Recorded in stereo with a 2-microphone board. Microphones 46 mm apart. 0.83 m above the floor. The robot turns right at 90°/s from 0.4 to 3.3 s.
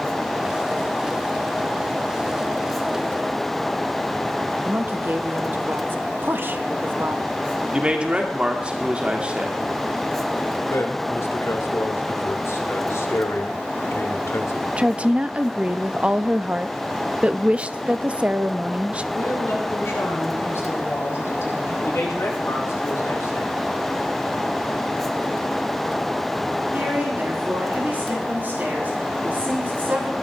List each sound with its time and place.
4.6 s a woman speaking: 45° right (ahead or behind), 1.2 m
7.7 s a man speaking: 25° right (ahead or behind), 2.5 m
10.7 s a man speaking: 75° left (ahead or behind), 2.5 m
14.8 s a woman speaking: 25° right (ahead or behind), 0.6 m
19.1 s a woman speaking: 75° left (ahead or behind), 7.5 m
21.9 s a man speaking: 80° left, 8.5 m
26.7 s a woman speaking: 35° right (ahead or behind), 7.5 m